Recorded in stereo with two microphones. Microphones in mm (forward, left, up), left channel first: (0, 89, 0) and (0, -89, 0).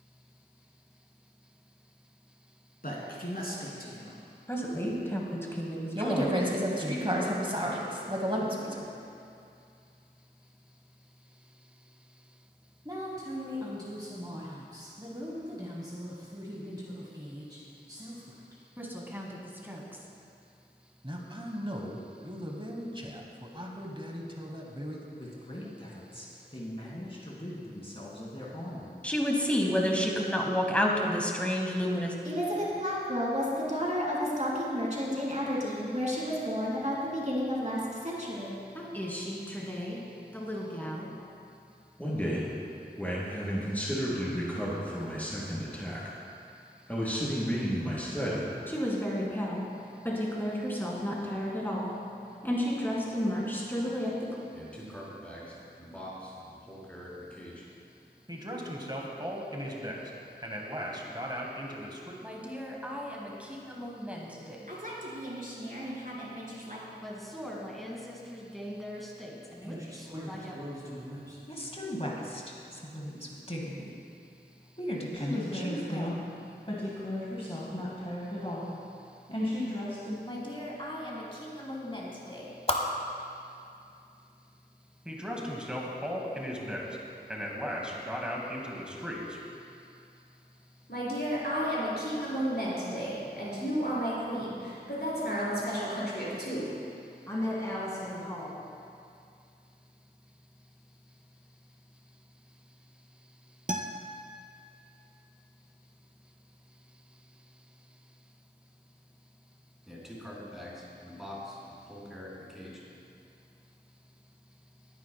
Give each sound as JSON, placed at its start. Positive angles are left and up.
{"t": 2.8, "sound": "a man speaking", "side_deg": 55, "distance_m": 2.5}
{"t": 4.5, "sound": "a woman speaking", "side_deg": 15, "distance_m": 1.5}
{"t": 6.0, "sound": "a woman speaking", "side_deg": -30, "distance_m": 1.5}
{"t": 12.8, "sound": "a woman speaking", "side_deg": -20, "distance_m": 1.3}
{"t": 18.8, "sound": "a woman speaking", "side_deg": -10, "distance_m": 1.6}
{"t": 21.0, "sound": "a man speaking", "side_deg": -30, "distance_m": 1.2}
{"t": 25.1, "sound": "a man speaking", "side_deg": 30, "distance_m": 2.0}
{"t": 29.0, "sound": "a woman speaking", "side_deg": 5, "distance_m": 1.1}
{"t": 32.2, "sound": "a woman speaking", "side_deg": -40, "distance_m": 2.5}
{"t": 38.8, "sound": "a woman speaking", "side_deg": 10, "distance_m": 2.5}
{"t": 42.0, "sound": "a man speaking", "side_deg": 10, "distance_m": 3.5}
{"t": 48.7, "sound": "a woman speaking", "side_deg": 10, "distance_m": 2.5}
{"t": 54.5, "sound": "a man speaking", "side_deg": 5, "distance_m": 3.5}
{"t": 58.3, "sound": "a man speaking", "side_deg": -25, "distance_m": 1.3}
{"t": 62.2, "sound": "a woman speaking", "side_deg": -10, "distance_m": 1.2}
{"t": 64.7, "sound": "a woman speaking", "side_deg": -50, "distance_m": 3.0}
{"t": 67.0, "sound": "a woman speaking", "side_deg": 0, "distance_m": 2.0}
{"t": 69.6, "sound": "a man speaking", "side_deg": -20, "distance_m": 3.5}
{"t": 71.5, "sound": "a woman speaking", "side_deg": 35, "distance_m": 1.5}
{"t": 75.1, "sound": "a woman speaking", "side_deg": 30, "distance_m": 1.5}
{"t": 80.2, "sound": "a woman speaking", "side_deg": 30, "distance_m": 2.5}
{"t": 82.7, "sound": "a whoosh", "side_deg": 35, "distance_m": 0.9}
{"t": 85.0, "sound": "a man speaking", "side_deg": -5, "distance_m": 1.5}
{"t": 90.9, "sound": "a woman speaking", "side_deg": 65, "distance_m": 4.5}
{"t": 97.3, "sound": "a woman speaking", "side_deg": 15, "distance_m": 2.0}
{"t": 103.7, "sound": "a guitar", "side_deg": -50, "distance_m": 1.0}
{"t": 109.9, "sound": "a man speaking", "side_deg": 0, "distance_m": 3.0}